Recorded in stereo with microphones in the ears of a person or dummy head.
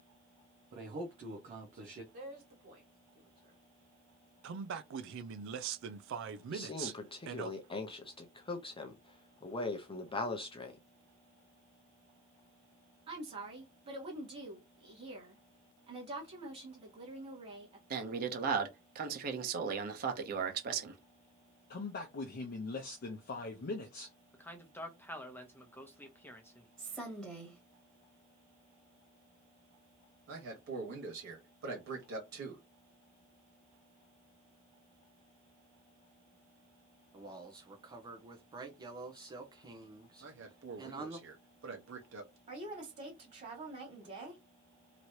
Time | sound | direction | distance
0.7 | a man speaking | 40° right (ahead or behind) | 0.6 m
2.1 | a woman speaking | 60° right (ahead or behind) | 1.7 m
4.4 | a man speaking | 75° right (ahead or behind) | 0.5 m
6.5 | a man speaking | 20° left (ahead or behind) | 0.6 m
13.1 | a woman speaking | 40° right (ahead or behind) | 1.2 m
17.9 | a man speaking | 45° right (ahead or behind) | 1.0 m
21.7 | a man speaking | 45° left (ahead or behind) | 0.6 m
24.3 | a man speaking | 5° left (ahead or behind) | 0.9 m
26.8 | a woman speaking | centre (ahead or behind) | 1.5 m
30.3 | a man speaking | 70° right (ahead or behind) | 1.6 m
37.1 | a man speaking | 30° right (ahead or behind) | 0.8 m
40.2 | a man speaking | 70° right (ahead or behind) | 1.0 m
42.5 | a woman speaking | 45° right (ahead or behind) | 1.8 m